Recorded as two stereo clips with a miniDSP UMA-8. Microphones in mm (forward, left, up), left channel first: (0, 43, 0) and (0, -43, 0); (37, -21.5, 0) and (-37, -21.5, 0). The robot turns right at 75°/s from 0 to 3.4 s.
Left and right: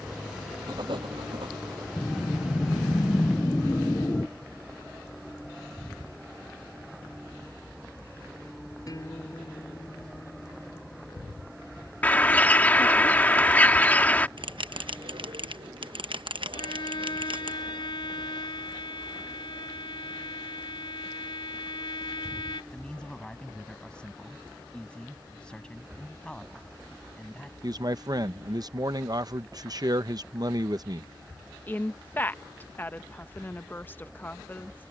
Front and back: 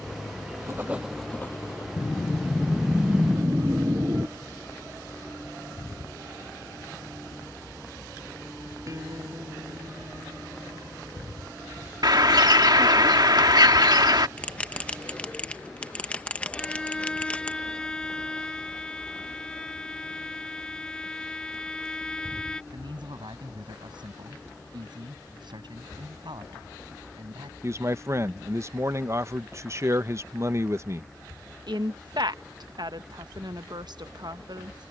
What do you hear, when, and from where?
0.7 s writing: 130° right; by 1.9 s 40° right
2.0 s a whoosh: 35° left; by 4.3 s 140° left
8.9 s a guitar: 135° left
12.0 s a bird: 160° left
14.4 s a bell: 75° right
16.5 s a violin: 75° left
22.7 s a man speaking: 170° left
27.6 s a man speaking: 130° right
31.7 s a woman speaking: 160° left